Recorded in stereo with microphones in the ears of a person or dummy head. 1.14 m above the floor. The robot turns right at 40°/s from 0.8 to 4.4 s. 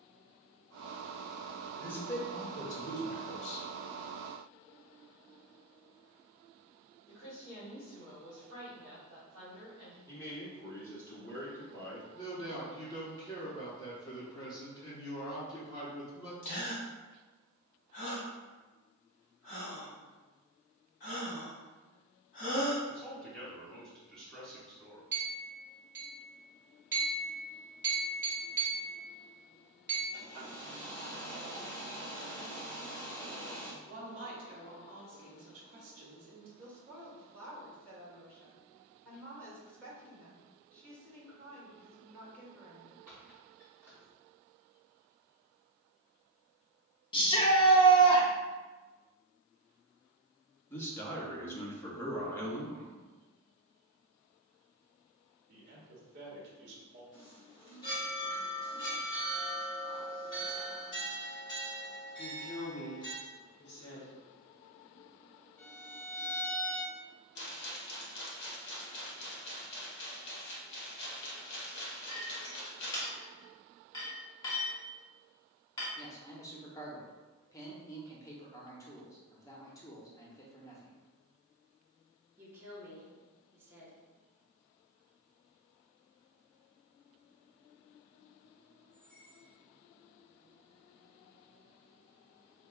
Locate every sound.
1.8 s a man speaking: 15° right, 0.7 m; by 3.7 s 60° left, 0.7 m
7.1 s a woman speaking: 40° left (ahead or behind), 1.7 m
10.1 s a man speaking: 15° left (ahead or behind), 1.7 m
12.1 s a man speaking: 25° left (ahead or behind), 1.0 m
16.4 s a gasp: 45° left (ahead or behind), 1.8 m
22.9 s a man speaking: 5° left (ahead or behind), 0.9 m
25.1 s a clink: 15° right (ahead or behind), 1.2 m
30.1 s a hair dryer: 15° left (ahead or behind), 1.2 m
33.8 s a woman speaking: 65° right (ahead or behind), 1.1 m
36.6 s a woman speaking: 10° left (ahead or behind), 1.7 m
43.1 s a squeak: 10° right (ahead or behind), 1.7 m
47.1 s a shout: 25° left (ahead or behind), 0.7 m
50.7 s a man speaking: 15° left (ahead or behind), 1.1 m
55.5 s a man speaking: 60° right (ahead or behind), 1.0 m
57.1 s a chime: 25° left (ahead or behind), 1.7 m
62.2 s a woman speaking: 55° left (ahead or behind), 1.1 m
65.6 s a violin: 10° left (ahead or behind), 1.3 m
67.3 s a rattle: 65° left (ahead or behind), 1.1 m
72.1 s a clink: 20° left (ahead or behind), 1.4 m
76.0 s a man speaking: 15° left (ahead or behind), 0.7 m
82.4 s a woman speaking: 10° right (ahead or behind), 0.9 m
88.9 s a squeak: centre (ahead or behind), 1.5 m